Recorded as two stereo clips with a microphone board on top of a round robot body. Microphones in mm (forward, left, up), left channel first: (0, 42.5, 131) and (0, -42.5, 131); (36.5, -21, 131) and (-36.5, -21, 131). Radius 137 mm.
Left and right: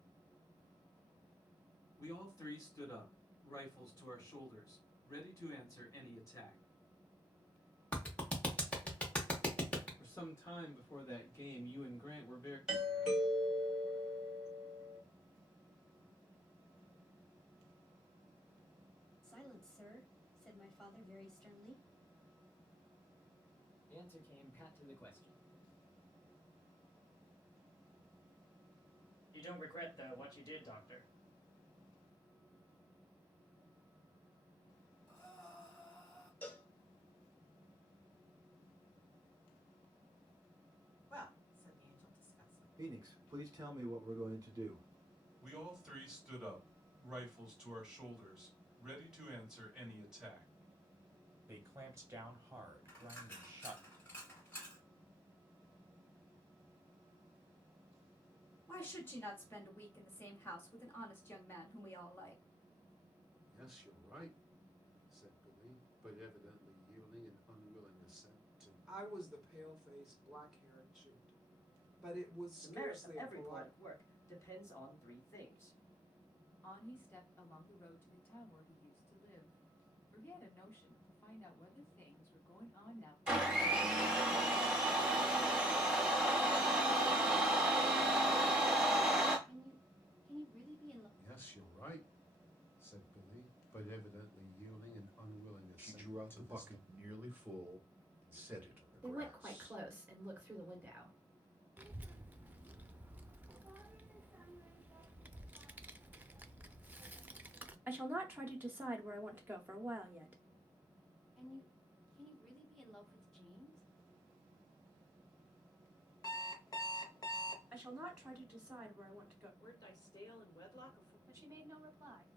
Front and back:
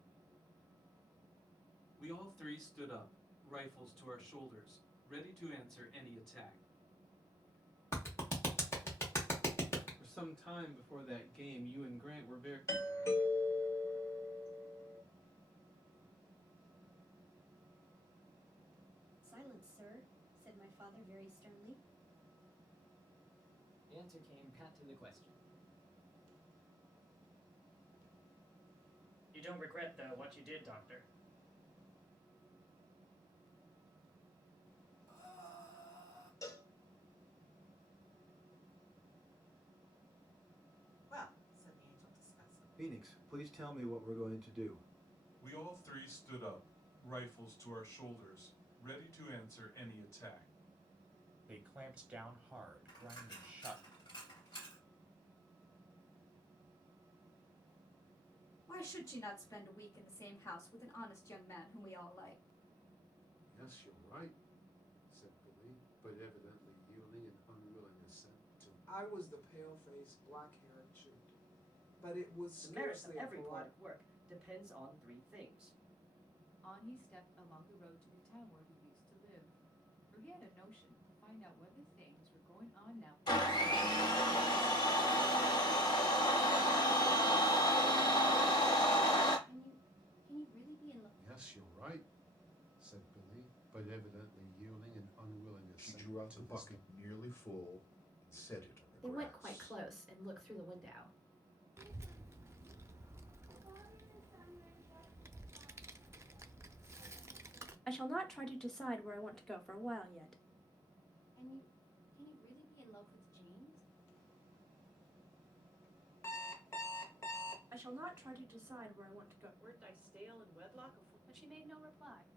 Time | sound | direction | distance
2.0 | a man speaking | 80° left | 1.7 m
7.9 | a clap | 25° left | 1.1 m
10.0 | a man speaking | 75° left | 1.0 m
12.7 | a doorbell | 10° right | 1.6 m
19.2 | a woman speaking | 165° left | 1.0 m
23.9 | a man speaking | 80° left | 1.3 m
29.3 | a man speaking | 90° left | 1.6 m
35.1 | breathing | 20° left | 1.6 m
36.4 | a cowbell | 30° left | 0.7 m
41.1 | a woman speaking | 30° left | 2 m
42.8 | a man speaking | 90° right | 1.1 m
45.4 | a man speaking | 15° right | 1.9 m
51.5 | a man speaking | 120° right | 1.0 m
52.9 | a dropped coin | 25° left | 1.4 m
58.7 | a woman speaking | 30° left | 1.4 m
63.5 | a man speaking | 10° right | 1.2 m
68.9 | a woman speaking | 15° right | 1.5 m
72.6 | a man speaking | 110° left | 1.5 m
76.6 | a woman speaking | 55° left | 1.0 m
83.3 | a blender | 10° right | 1.0 m
89.5 | a woman speaking | 20° left | 0.9 m
91.2 | a man speaking | 120° left | 0.9 m
95.8 | a man speaking | 35° right | 1.1 m
99.0 | a woman speaking | 90° right | 1.5 m
101.8 | a child speaking | 150° right | 0.6 m
107.9 | a woman speaking | 75° right | 0.8 m
111.4 | a woman speaking | 5° left | 1.1 m
116.2 | an alarm clock | 50° left | 0.6 m
117.7 | a woman speaking | 155° right | 1.0 m
119.6 | a woman speaking | 110° left | 1.4 m
121.3 | a woman speaking | 100° right | 1.0 m